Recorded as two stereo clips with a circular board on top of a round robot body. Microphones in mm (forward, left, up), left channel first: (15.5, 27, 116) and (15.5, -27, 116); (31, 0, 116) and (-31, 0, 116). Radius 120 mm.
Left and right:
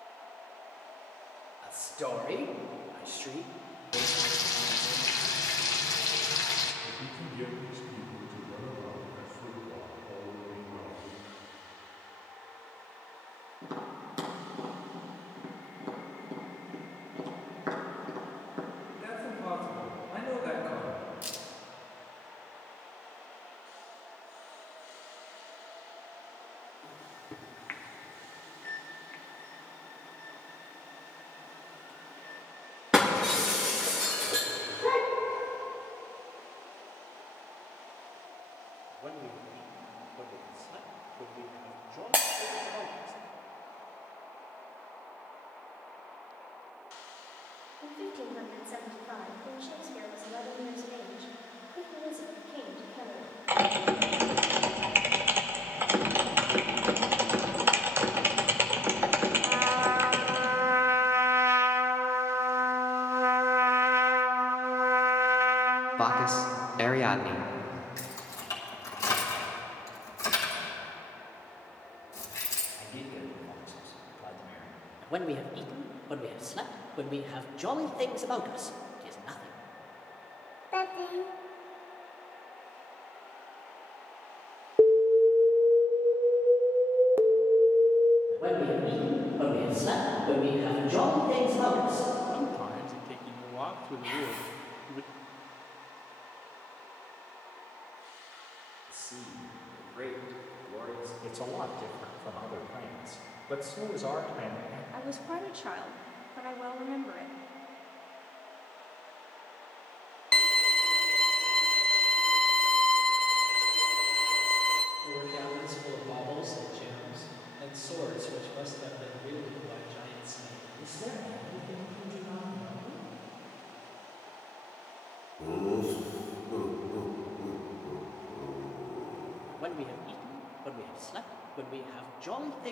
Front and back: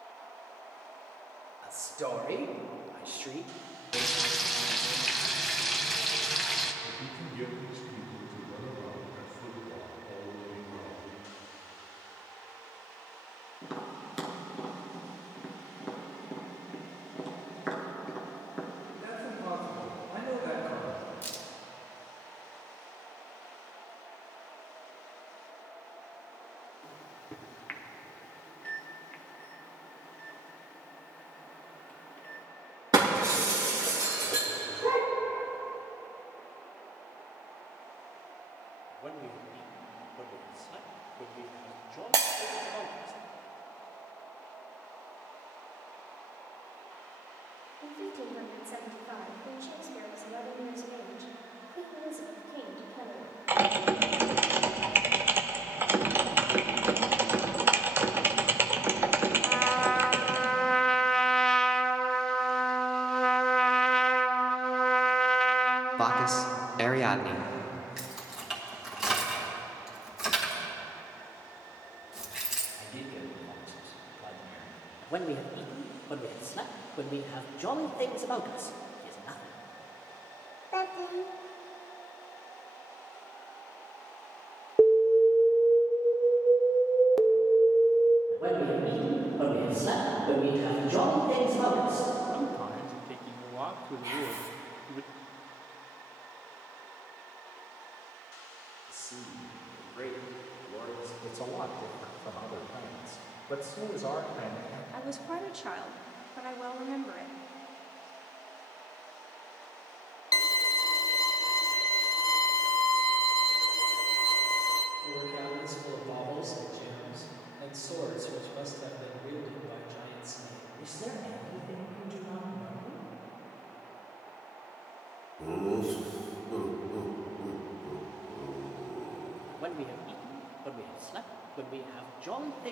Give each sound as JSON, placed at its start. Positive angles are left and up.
{"t": 1.6, "sound": "a man speaking", "azimuth_deg": -155, "distance_m": 1.9}
{"t": 3.9, "sound": "frying", "azimuth_deg": 85, "distance_m": 0.8}
{"t": 6.8, "sound": "a man speaking", "azimuth_deg": -105, "distance_m": 4.5}
{"t": 13.6, "sound": "tapping", "azimuth_deg": -90, "distance_m": 1.8}
{"t": 18.9, "sound": "a man speaking", "azimuth_deg": 175, "distance_m": 4.5}
{"t": 21.2, "sound": "a crack", "azimuth_deg": -45, "distance_m": 1.8}
{"t": 26.8, "sound": "a microwave", "azimuth_deg": 55, "distance_m": 1.1}
{"t": 32.9, "sound": "breaking glass", "azimuth_deg": -170, "distance_m": 3.5}
{"t": 38.9, "sound": "a man speaking", "azimuth_deg": -90, "distance_m": 1.9}
{"t": 42.1, "sound": "breaking glass", "azimuth_deg": -150, "distance_m": 1.5}
{"t": 47.8, "sound": "a woman speaking", "azimuth_deg": -155, "distance_m": 2.5}
{"t": 53.5, "sound": "typing on a keyboard", "azimuth_deg": -130, "distance_m": 0.7}
{"t": 59.5, "sound": "a trumpet", "azimuth_deg": -80, "distance_m": 0.5}
{"t": 66.0, "sound": "a man speaking", "azimuth_deg": 70, "distance_m": 1.0}
{"t": 68.0, "sound": "keys jangling", "azimuth_deg": 95, "distance_m": 2.0}
{"t": 72.8, "sound": "a man speaking", "azimuth_deg": 130, "distance_m": 2.5}
{"t": 75.0, "sound": "a man speaking", "azimuth_deg": -10, "distance_m": 1.2}
{"t": 80.7, "sound": "a child speaking", "azimuth_deg": 35, "distance_m": 0.7}
{"t": 84.8, "sound": "an alarm", "azimuth_deg": -90, "distance_m": 0.7}
{"t": 88.3, "sound": "a man speaking", "azimuth_deg": -130, "distance_m": 4.0}
{"t": 92.3, "sound": "a man speaking", "azimuth_deg": 160, "distance_m": 0.9}
{"t": 94.0, "sound": "whispering", "azimuth_deg": -160, "distance_m": 4.0}
{"t": 98.9, "sound": "a man speaking", "azimuth_deg": -40, "distance_m": 2.0}
{"t": 101.2, "sound": "a man speaking", "azimuth_deg": -10, "distance_m": 1.6}
{"t": 104.9, "sound": "a woman speaking", "azimuth_deg": -110, "distance_m": 1.0}
{"t": 110.3, "sound": "a violin", "azimuth_deg": 15, "distance_m": 0.7}
{"t": 115.0, "sound": "a man speaking", "azimuth_deg": -160, "distance_m": 4.5}
{"t": 120.8, "sound": "a man speaking", "azimuth_deg": -105, "distance_m": 2.0}
{"t": 125.4, "sound": "laughter", "azimuth_deg": 95, "distance_m": 3.0}
{"t": 129.5, "sound": "a man speaking", "azimuth_deg": 145, "distance_m": 0.9}